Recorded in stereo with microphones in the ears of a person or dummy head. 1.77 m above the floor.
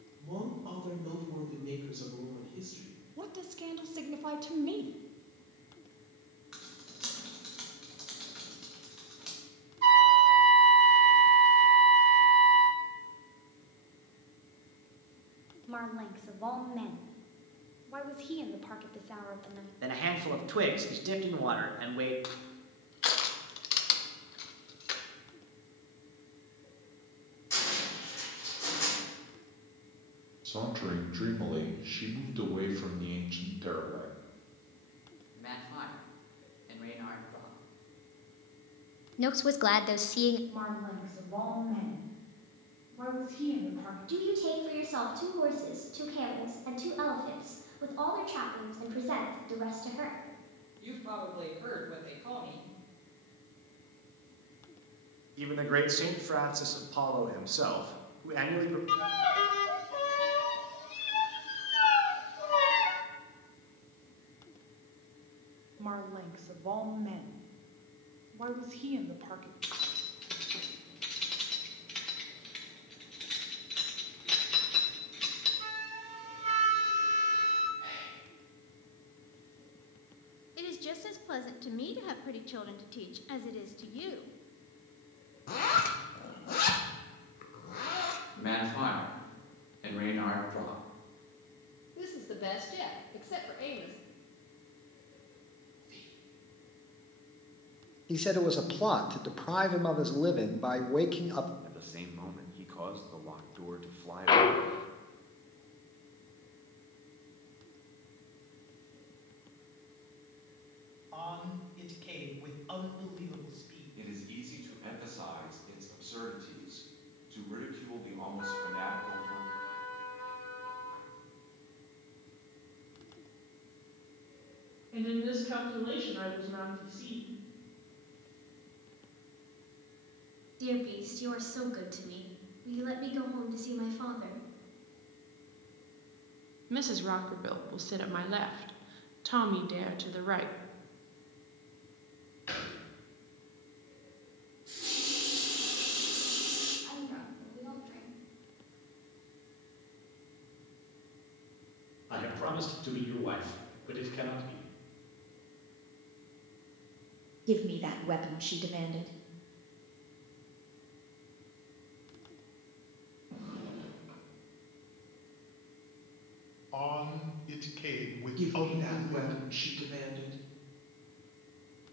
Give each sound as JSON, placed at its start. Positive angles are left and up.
{"t": 0.2, "sound": "a woman speaking", "side_deg": -25, "distance_m": 3.5}
{"t": 3.2, "sound": "a woman speaking", "side_deg": -25, "distance_m": 1.0}
{"t": 6.5, "sound": "typing on a keyboard", "side_deg": 0, "distance_m": 2.5}
{"t": 9.8, "sound": "a trumpet", "side_deg": -65, "distance_m": 1.6}
{"t": 15.7, "sound": "a woman speaking", "side_deg": 0, "distance_m": 1.3}
{"t": 19.8, "sound": "a man speaking", "side_deg": -70, "distance_m": 1.2}
{"t": 22.2, "sound": "crushing", "side_deg": 60, "distance_m": 0.9}
{"t": 27.5, "sound": "a cupboard door", "side_deg": 20, "distance_m": 4.0}
{"t": 30.4, "sound": "a man speaking", "side_deg": -25, "distance_m": 1.3}
{"t": 35.4, "sound": "a man speaking", "side_deg": 65, "distance_m": 2.0}
{"t": 39.2, "sound": "a woman speaking", "side_deg": 65, "distance_m": 0.5}
{"t": 40.5, "sound": "a woman speaking", "side_deg": -5, "distance_m": 4.0}
{"t": 44.1, "sound": "a woman speaking", "side_deg": -80, "distance_m": 1.2}
{"t": 50.8, "sound": "a woman speaking", "side_deg": -35, "distance_m": 3.5}
{"t": 55.4, "sound": "a man speaking", "side_deg": -75, "distance_m": 1.3}
{"t": 58.9, "sound": "a violin", "side_deg": 35, "distance_m": 0.7}
{"t": 65.8, "sound": "a woman speaking", "side_deg": -35, "distance_m": 0.8}
{"t": 69.6, "sound": "keys jangling", "side_deg": 0, "distance_m": 1.4}
{"t": 75.6, "sound": "a flute", "side_deg": -35, "distance_m": 1.0}
{"t": 77.8, "sound": "whispering", "side_deg": 30, "distance_m": 3.0}
{"t": 80.6, "sound": "a woman speaking", "side_deg": 70, "distance_m": 0.7}
{"t": 85.5, "sound": "a zipper", "side_deg": 55, "distance_m": 0.9}
{"t": 88.3, "sound": "a man speaking", "side_deg": 65, "distance_m": 2.5}
{"t": 92.0, "sound": "a woman speaking", "side_deg": 65, "distance_m": 0.9}
{"t": 95.8, "sound": "whispering", "side_deg": -50, "distance_m": 3.0}
{"t": 98.1, "sound": "a man speaking", "side_deg": 0, "distance_m": 0.9}
{"t": 101.6, "sound": "a man speaking", "side_deg": -10, "distance_m": 1.0}
{"t": 104.3, "sound": "a clunk", "side_deg": 25, "distance_m": 0.6}
{"t": 111.1, "sound": "a man speaking", "side_deg": -5, "distance_m": 3.5}
{"t": 114.0, "sound": "a man speaking", "side_deg": -25, "distance_m": 2.5}
{"t": 118.4, "sound": "a trumpet", "side_deg": 15, "distance_m": 2.5}
{"t": 124.9, "sound": "a woman speaking", "side_deg": -10, "distance_m": 2.5}
{"t": 130.6, "sound": "a woman speaking", "side_deg": -70, "distance_m": 1.4}
{"t": 136.7, "sound": "a woman speaking", "side_deg": -60, "distance_m": 0.9}
{"t": 142.5, "sound": "a thud", "side_deg": 15, "distance_m": 3.5}
{"t": 144.7, "sound": "a running tap", "side_deg": -25, "distance_m": 3.5}
{"t": 146.8, "sound": "a woman speaking", "side_deg": 15, "distance_m": 5.5}
{"t": 152.1, "sound": "a man speaking", "side_deg": 75, "distance_m": 3.0}
{"t": 157.5, "sound": "a woman speaking", "side_deg": -40, "distance_m": 0.5}
{"t": 163.3, "sound": "a drawer", "side_deg": -30, "distance_m": 2.0}
{"t": 166.7, "sound": "a man speaking", "side_deg": 40, "distance_m": 1.4}
{"t": 168.4, "sound": "a woman speaking", "side_deg": -50, "distance_m": 1.3}